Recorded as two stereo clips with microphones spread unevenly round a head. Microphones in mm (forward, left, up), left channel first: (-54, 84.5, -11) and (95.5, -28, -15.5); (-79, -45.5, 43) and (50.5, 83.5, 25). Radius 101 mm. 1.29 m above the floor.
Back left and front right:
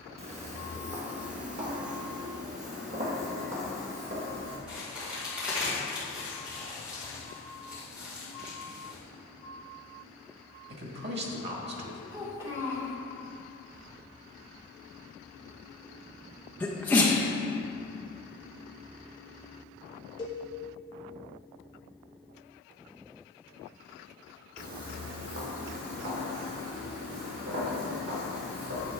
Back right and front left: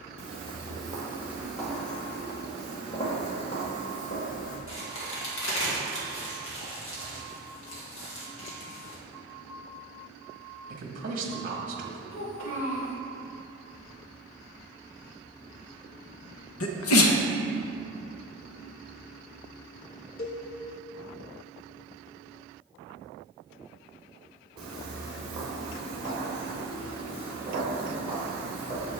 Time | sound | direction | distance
0.2 | footsteps | 5° right | 1.6 m
4.7 | a crack | 120° right | 2 m
10.7 | a man speaking | 5° right | 1.6 m
12.1 | a child speaking | 115° right | 2.5 m
16.6 | a sneeze | 135° right | 0.9 m
20.2 | a cowbell | 155° right | 1.4 m
24.6 | footsteps | 25° right | 1.9 m